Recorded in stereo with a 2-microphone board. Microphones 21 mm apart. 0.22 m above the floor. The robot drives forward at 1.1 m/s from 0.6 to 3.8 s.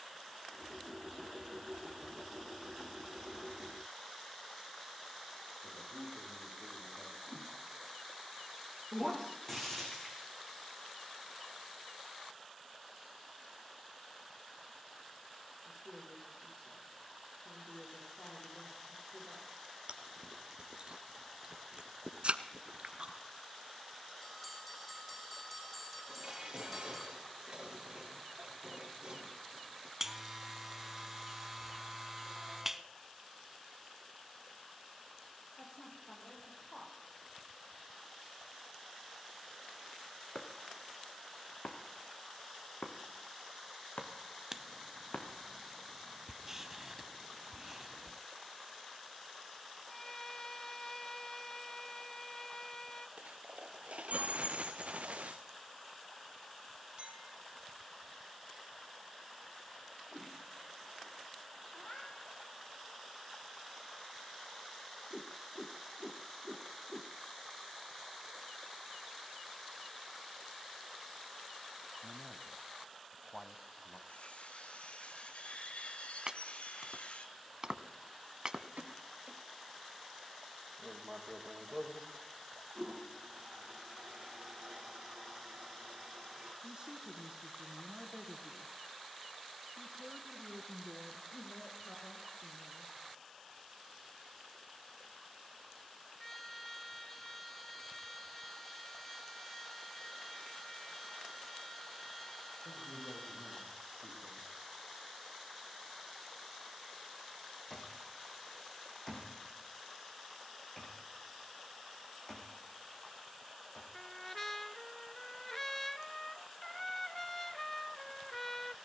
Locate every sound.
5.6 s a man speaking: 55° left (ahead or behind), 8.5 m
7.3 s a whoosh: 45° left (ahead or behind), 4 m
8.9 s breaking glass: 10° left (ahead or behind), 6 m
15.7 s a woman speaking: 25° left (ahead or behind), 8 m
19.9 s chewing: 50° right (ahead or behind), 2.5 m
22.2 s a thud: 65° right (ahead or behind), 0.9 m
24.2 s a bell: 5° left (ahead or behind), 7 m
26.1 s dishes clattering: 40° right (ahead or behind), 4 m
30.0 s a buzzer: 20° right (ahead or behind), 0.8 m
35.6 s a woman speaking: 50° left (ahead or behind), 8 m
40.4 s chopping: 70° left (ahead or behind), 3.5 m
44.5 s writing: 20° right (ahead or behind), 0.5 m
49.9 s a violin: 20° left (ahead or behind), 0.6 m
53.2 s a dropped coin: 85° right, 1.3 m
57.0 s a clink: 40° right (ahead or behind), 5 m
60.1 s a whoosh: 15° left (ahead or behind), 5 m
61.7 s a cat meowing: 60° left (ahead or behind), 5.5 m
65.1 s a whoosh: 10° right (ahead or behind), 1.2 m
72.0 s a man speaking: 15° left (ahead or behind), 1.0 m
74.1 s cutlery clinking: 65° left (ahead or behind), 1.9 m
76.3 s chopping: 35° right (ahead or behind), 1.2 m
78.8 s a pop: 75° right (ahead or behind), 3.5 m
80.8 s writing: 30° right (ahead or behind), 4.5 m
82.8 s a toilet flushing: 30° right (ahead or behind), 4 m
86.6 s a woman speaking: 35° right (ahead or behind), 2.5 m
91.3 s a woman speaking: 65° left (ahead or behind), 3.5 m
96.2 s a trumpet: 15° left (ahead or behind), 3.5 m
102.6 s a man speaking: 70° left (ahead or behind), 7.5 m
107.7 s an alarm clock: 25° left (ahead or behind), 5.5 m
113.9 s a trumpet: 15° left (ahead or behind), 0.9 m